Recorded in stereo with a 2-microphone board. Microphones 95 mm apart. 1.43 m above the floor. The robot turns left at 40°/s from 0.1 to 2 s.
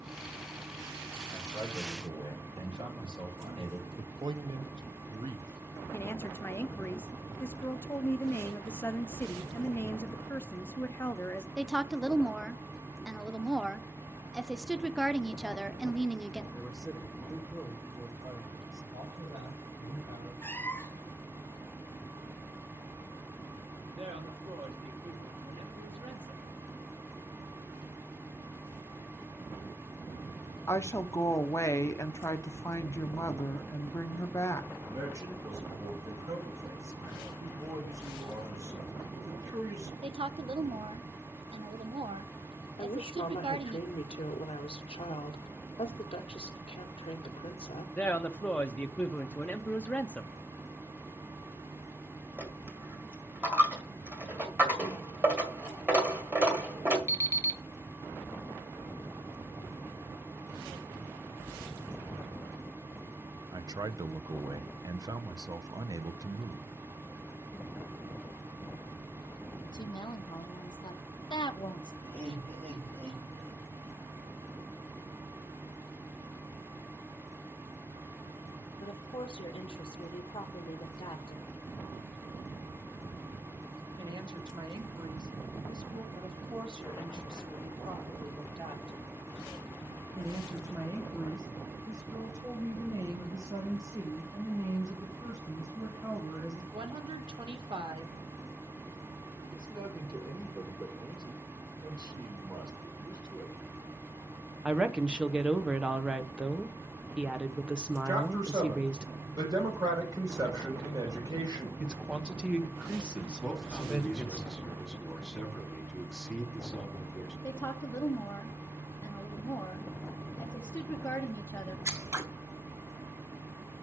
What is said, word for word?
And found myself unable to poignant grief. In answer to my inquiries, this girl told me the name of the southern city and the names of the persons who had held her as... They talked a little more, and a little more, as they stood regarding each other and leaning against... They were sitting in the room before the fireplace. After that, in the house... There on the floor is the equipment of Nephew's ransom. I shall go away and try to find your mother and bring her back. Merchant was called the Purple Face. He bore two arms. Curious. They talked a little more, and a little more. I wish Mama had trained me to it when I was a child. As the Duchess can't train the princess. There on the floor is the equivalent to an emperor's ransom. I tried to look away and found myself unable to move. Too melancholy. I was like, that won't be anything. But of course your interests will be properly looked after. In answer to my inquiries, but of course your interests will be properly looked after. In answer to my inquiries, this girl told me the name of the southern city and the names of the persons who had held her as one hundred twenty-five. It's nothing to anybody but Auntie, and she must get used to it. I reckon she'll get over it all right, though, he added with a smile as he raised... The democratic conception in education. Its quantity increases. Both many interests restore separately to exceed the sum of their... They talked a little more, and a little more, as they stood regarding each other.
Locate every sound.
1.3 s a man speaking: 35° right (ahead or behind), 5 m; by 3.9 s 65° right (ahead or behind), 5 m
4.0 s a man speaking: 50° right (ahead or behind), 0.7 m
5.9 s a woman speaking: 25° left (ahead or behind), 0.6 m
11.6 s a woman speaking: 5° right (ahead or behind), 0.6 m
16.5 s a man speaking: 35° right (ahead or behind), 1.6 m
18.9 s a man speaking: 60° right (ahead or behind), 5.5 m
20.4 s a cat meowing: 20° left (ahead or behind), 0.6 m
24.0 s a man speaking: 75° right (ahead or behind), 1.6 m
30.7 s a woman speaking: 30° left (ahead or behind), 0.6 m
34.8 s a man speaking: 35° right (ahead or behind), 3 m
40.0 s a woman speaking: 65° right (ahead or behind), 0.8 m
42.8 s a woman speaking: 75° left (ahead or behind), 1.1 m
48.0 s a man speaking: 15° left (ahead or behind), 0.5 m
52.4 s a dropped coin: 20° right (ahead or behind), 1.9 m
57.1 s an alarm clock: 35° left (ahead or behind), 0.7 m
63.5 s a man speaking: 40° right (ahead or behind), 0.5 m
69.6 s a woman speaking: 50° left (ahead or behind), 1.0 m
72.0 s laughter: 75° right (ahead or behind), 5 m
78.8 s a woman speaking: 55° left (ahead or behind), 1.1 m
84.0 s a woman speaking: 50° right (ahead or behind), 1.7 m
86.2 s a woman speaking: 60° right (ahead or behind), 3.5 m
90.2 s a woman speaking: 35° right (ahead or behind), 1.8 m
96.7 s a woman speaking: 55° right (ahead or behind), 1.5 m
99.5 s a man speaking: 50° right (ahead or behind), 4.5 m
104.7 s a woman speaking: 10° right (ahead or behind), 0.7 m
108.0 s a man speaking: 45° right (ahead or behind), 5 m
111.8 s a man speaking: 10° right (ahead or behind), 1.2 m
113.4 s a man speaking: centre (ahead or behind), 3.5 m
117.4 s a woman speaking: 20° left (ahead or behind), 1.2 m
121.8 s scissors: 25° right (ahead or behind), 1.1 m